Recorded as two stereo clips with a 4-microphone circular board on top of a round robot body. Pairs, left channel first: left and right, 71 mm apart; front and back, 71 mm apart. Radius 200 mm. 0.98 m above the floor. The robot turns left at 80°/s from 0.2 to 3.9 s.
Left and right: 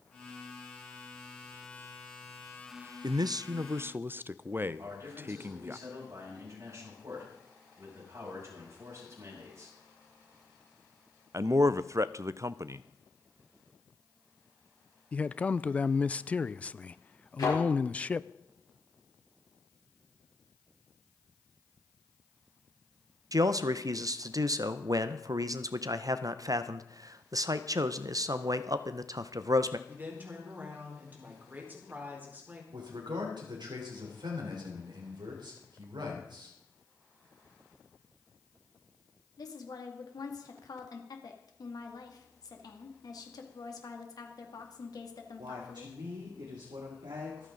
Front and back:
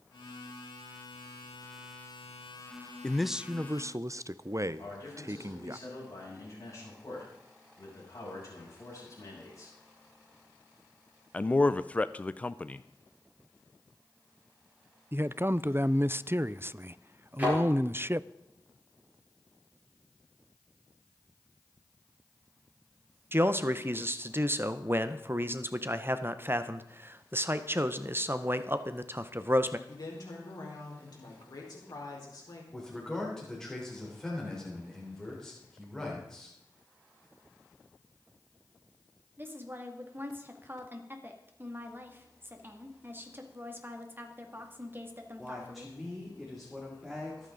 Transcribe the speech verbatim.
In this universalistic way, our taking the... settled by an international court with the power to enforce its mandates. And more of a threat to the company. He had come to them mysteriously, alone in the ship. She also refuses to do so when, for reasons which I have not fathomed, the site chosen is some way up in the tuft of rosemary. He then turned around and, to my great surprise, explained, with regard to the traces of feminism in inverts, he writes, "This is what I would once have called an epic in my life," said Anne, as she took Roy's violets out of their box and gazed at them. "Why, to me, it is what a bag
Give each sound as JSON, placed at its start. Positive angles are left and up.
{"t": 3.0, "sound": "a man speaking", "azimuth_deg": -75, "distance_m": 0.6}
{"t": 4.8, "sound": "a man speaking", "azimuth_deg": -45, "distance_m": 7.5}
{"t": 11.3, "sound": "a man speaking", "azimuth_deg": -65, "distance_m": 0.6}
{"t": 15.1, "sound": "a man speaking", "azimuth_deg": 150, "distance_m": 0.6}
{"t": 17.4, "sound": "a thud", "azimuth_deg": 115, "distance_m": 5.5}
{"t": 23.3, "sound": "a man speaking", "azimuth_deg": -125, "distance_m": 0.7}
{"t": 29.9, "sound": "a woman speaking", "azimuth_deg": -25, "distance_m": 4.5}
{"t": 32.7, "sound": "a man speaking", "azimuth_deg": -85, "distance_m": 3.5}
{"t": 39.4, "sound": "a woman speaking", "azimuth_deg": 120, "distance_m": 2.0}
{"t": 45.4, "sound": "a woman speaking", "azimuth_deg": -90, "distance_m": 2.5}